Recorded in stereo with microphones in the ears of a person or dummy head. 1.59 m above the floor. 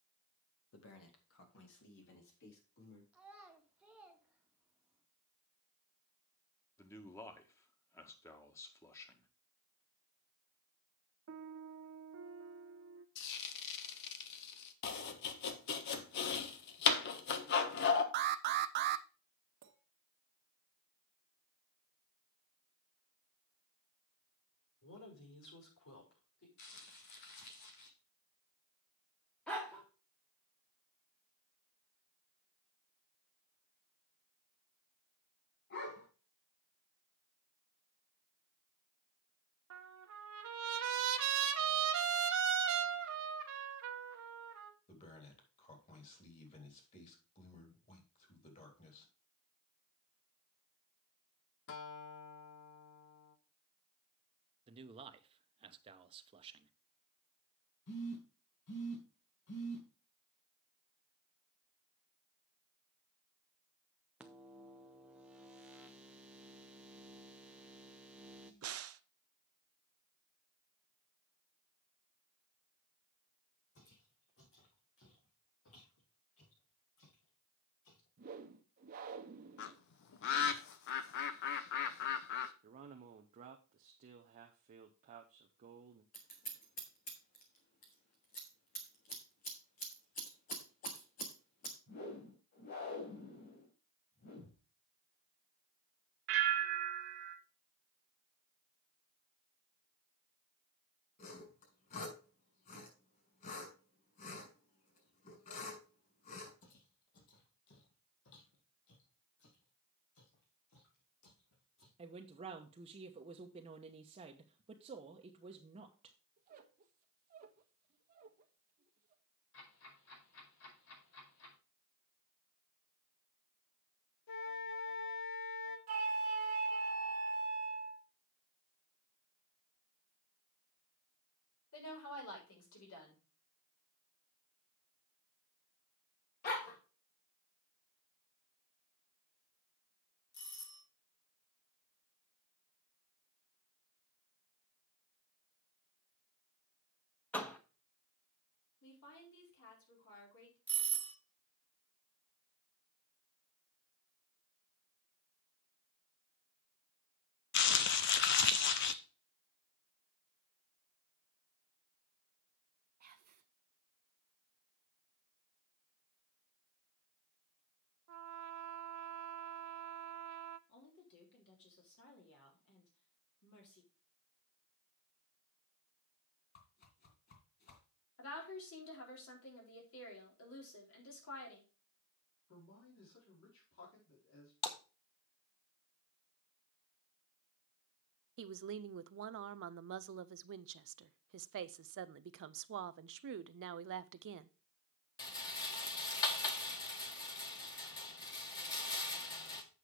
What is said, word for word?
The baronet caught my sleeve and his face glimmered. The new life? Asked Alice, flushing. One of these was Quilp. The The baronet caught my sleeve and his face glimmered white through the darkness. The new life? Asked Alice, flushing. Geronimo dropped the still half-filled pouch of gold and I went round to see if it was open on any side, but saw it was not. They know how I like things to be done. We find these cats require great... Only the Duke and Duchess of Snarleyow and Mercy... About her seemed to hover something of the ethereal, elusive, and disquieting. Her mind is such a rich pocket that as... He was leaning with one arm on the muzzle of his Winchester. His face had suddenly become suave and shrewd, and now he laughed again.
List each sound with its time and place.
0.7 s a man speaking: 80° left, 1.9 m; by 3.0 s 60° left (ahead or behind), 5 m
3.1 s a child speaking: 5° right (ahead or behind), 1.9 m
6.8 s a man speaking: 15° left (ahead or behind), 1.6 m
11.3 s a piano: 70° right (ahead or behind), 1.0 m
13.2 s frying: 60° left (ahead or behind), 1.2 m
14.8 s chopping: 60° left (ahead or behind), 1.3 m
18.1 s an alarm: 50° right (ahead or behind), 0.5 m
19.6 s a clink: 50° right (ahead or behind), 1.4 m
24.8 s a woman speaking: 80° left, 5.5 m
26.6 s crumpling: 60° left (ahead or behind), 1.4 m
29.5 s a dog barking: 5° left (ahead or behind), 1.4 m
35.7 s a dog barking: 60° left (ahead or behind), 3.5 m
39.7 s a trumpet: 70° right (ahead or behind), 1.2 m
44.9 s a man speaking: 35° left (ahead or behind), 3 m
51.7 s a guitar: 55° left (ahead or behind), 0.9 m
54.7 s a man speaking: 30° right (ahead or behind), 1.0 m
57.9 s a phone buzzing: 65° left (ahead or behind), 4.5 m
64.2 s a microwave: 5° right (ahead or behind), 0.5 m
68.6 s a crack: 70° right (ahead or behind), 0.6 m
73.8 s footsteps: 60° left (ahead or behind), 4.5 m; by 78.1 s 70° left (ahead or behind), 6.5 m
78.2 s a whoosh: 50° right (ahead or behind), 1.1 m
79.6 s a bird: 65° left (ahead or behind), 0.7 m
82.6 s a man speaking: 40° right (ahead or behind), 0.6 m
86.1 s scissors: 40° left (ahead or behind), 1.2 m
91.9 s a whoosh: 55° left (ahead or behind), 3 m
96.3 s a bell: 55° right (ahead or behind), 0.8 m
101.2 s sawing: 45° left (ahead or behind), 5.5 m
106.6 s footsteps: 50° left (ahead or behind), 3.5 m; by 111.9 s 75° left (ahead or behind), 6 m
112.0 s a woman speaking: 35° right (ahead or behind), 1.0 m
116.4 s a squeak: 45° right (ahead or behind), 1.1 m
119.5 s ticking: 75° left (ahead or behind), 5 m
124.3 s a flute: 65° left (ahead or behind), 1.0 m
125.9 s a flute: 45° right (ahead or behind), 1.4 m
131.7 s a woman speaking: 75° left (ahead or behind), 6 m
136.4 s a dog barking: 50° left (ahead or behind), 3 m
140.3 s a doorbell: 70° left (ahead or behind), 3.5 m
147.3 s a door slam: 5° left (ahead or behind), 1.2 m
148.8 s a woman speaking: 65° left (ahead or behind), 4.5 m
150.7 s a doorbell: 5° left (ahead or behind), 1.6 m
157.5 s crumpling: 60° left (ahead or behind), 0.6 m
163.0 s whispering: 45° right (ahead or behind), 0.9 m
168.1 s a trumpet: 80° right, 0.5 m
170.7 s a woman speaking: 65° left (ahead or behind), 3 m
176.6 s a whoosh: 45° left (ahead or behind), 2.5 m
178.2 s a woman speaking: 75° left (ahead or behind), 4 m
182.5 s a man speaking: 70° left (ahead or behind), 4.5 m
184.6 s a splash: 30° left (ahead or behind), 1.3 m
188.4 s a woman speaking: 65° right (ahead or behind), 0.5 m
195.2 s a rattle: 20° left (ahead or behind), 1.6 m